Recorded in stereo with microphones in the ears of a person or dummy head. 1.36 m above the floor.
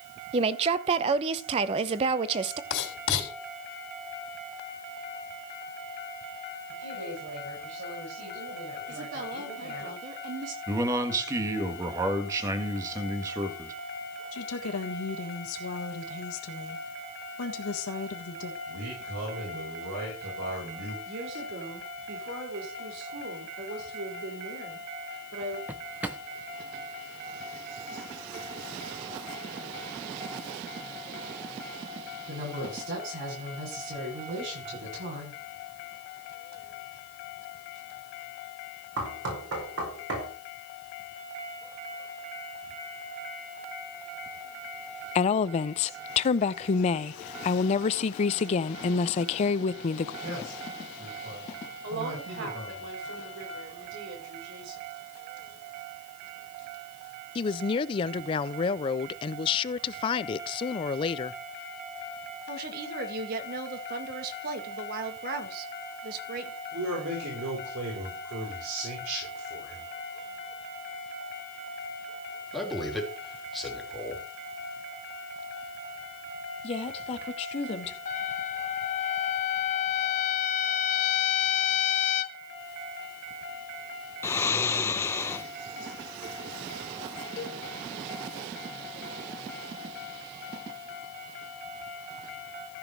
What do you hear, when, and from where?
0.3 s a woman speaking: 35° right (ahead or behind), 0.9 m
2.7 s writing: 75° left (ahead or behind), 3.5 m
6.7 s a woman speaking: 90° right, 7.5 m
8.9 s a woman speaking: 60° right (ahead or behind), 3.5 m
10.7 s a man speaking: 15° right (ahead or behind), 1.7 m
14.3 s a woman speaking: 85° left, 1.6 m
18.7 s a man speaking: 85° right, 5.5 m
21.1 s a woman speaking: 70° right (ahead or behind), 4 m
25.7 s a drawer: 5° right (ahead or behind), 0.5 m
32.3 s a woman speaking: 70° right (ahead or behind), 9.5 m
39.0 s knocking: 85° right, 5 m
45.1 s a woman speaking: 40° left (ahead or behind), 0.7 m
50.2 s a man speaking: 75° right (ahead or behind), 7.5 m
51.8 s a woman speaking: 75° right (ahead or behind), 5.5 m
57.4 s a woman speaking: 30° left (ahead or behind), 0.6 m
62.5 s a woman speaking: 55° right (ahead or behind), 2 m
66.7 s a man speaking: 85° right, 5.5 m
72.5 s a man speaking: centre (ahead or behind), 3 m
76.6 s a woman speaking: 40° left (ahead or behind), 1.7 m
78.0 s a trumpet: 45° left (ahead or behind), 1.0 m
84.2 s snoring: 20° left (ahead or behind), 0.8 m
87.4 s a cowbell: 60° left (ahead or behind), 3 m